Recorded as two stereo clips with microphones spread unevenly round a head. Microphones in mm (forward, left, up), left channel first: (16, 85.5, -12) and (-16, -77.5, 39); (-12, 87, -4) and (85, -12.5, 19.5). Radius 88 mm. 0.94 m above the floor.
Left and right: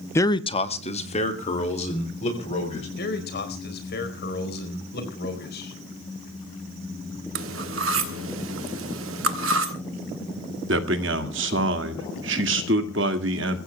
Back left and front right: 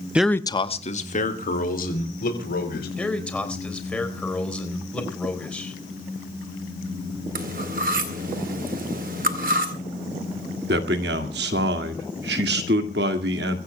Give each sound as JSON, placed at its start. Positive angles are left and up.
{"t": 0.1, "sound": "a man speaking", "azimuth_deg": 45, "distance_m": 0.7}
{"t": 3.0, "sound": "a man speaking", "azimuth_deg": 55, "distance_m": 4.0}
{"t": 7.3, "sound": "cutlery clinking", "azimuth_deg": -90, "distance_m": 1.5}
{"t": 10.7, "sound": "a man speaking", "azimuth_deg": -80, "distance_m": 1.9}